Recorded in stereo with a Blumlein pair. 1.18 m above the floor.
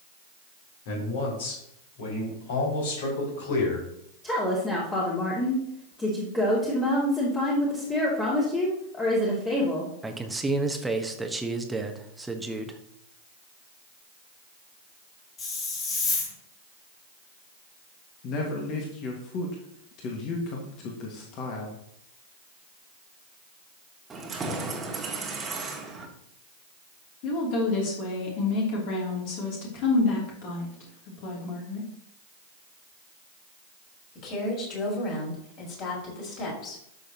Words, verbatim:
And once, when you almost struggled clear... Tell us now, Father Martin. Did you go to the mountains and find what the Spirit promised you? Or is it a fable? I can see in his face that she is dead, said Jude. Never lift your foot till you come to the stile. We will go this way and make a round so as to come back by it, replied Margaret. The carriage drove around and stopped at the steps,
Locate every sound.
0.8 s a man speaking: 55° left, 4 m; by 3.9 s 60° left, 6.5 m
4.2 s a woman speaking: 20° left, 2.5 m
10.0 s a man speaking: 10° right, 1.2 m
15.4 s a hiss: 30° left, 4 m
18.2 s a man speaking: 35° left, 1.9 m
24.1 s keys jangling: 15° right, 1.6 m
27.2 s a woman speaking: 45° left, 3 m
34.1 s a woman speaking: 35° left, 5 m